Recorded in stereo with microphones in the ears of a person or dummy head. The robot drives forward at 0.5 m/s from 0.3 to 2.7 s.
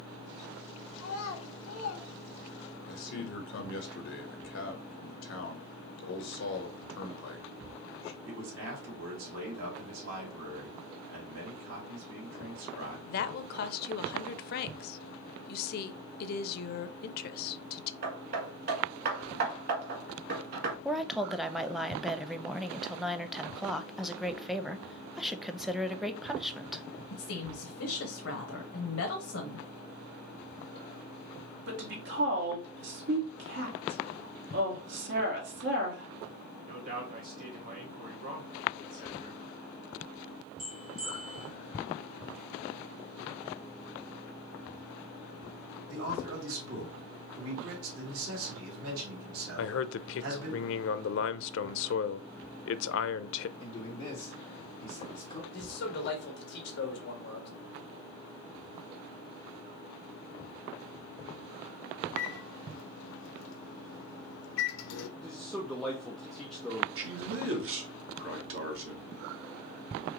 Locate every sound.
1.0 s a child speaking: 80° left, 1.3 m; by 2.1 s 75° left (ahead or behind), 1.3 m
2.9 s a man speaking: 70° left (ahead or behind), 1.4 m
8.2 s a man speaking: 75° right (ahead or behind), 3 m
13.1 s a woman speaking: 50° left (ahead or behind), 0.6 m
18.0 s hammering: 60° right (ahead or behind), 1.7 m
20.9 s a woman speaking: centre (ahead or behind), 0.5 m
27.1 s a woman speaking: 70° left (ahead or behind), 1.4 m
31.7 s a woman speaking: 60° right (ahead or behind), 2.5 m
36.6 s a man speaking: 45° right (ahead or behind), 2.5 m
40.6 s a bell: centre (ahead or behind), 1.7 m
45.9 s a man speaking: 80° right, 3 m
49.6 s a man speaking: 70° left (ahead or behind), 0.6 m
53.6 s a man speaking: 30° left (ahead or behind), 3 m
55.5 s a man speaking: 65° left (ahead or behind), 1.7 m
62.2 s a microwave: 80° left, 0.7 m
65.2 s a man speaking: centre (ahead or behind), 0.8 m
67.0 s a man speaking: 65° right (ahead or behind), 1.3 m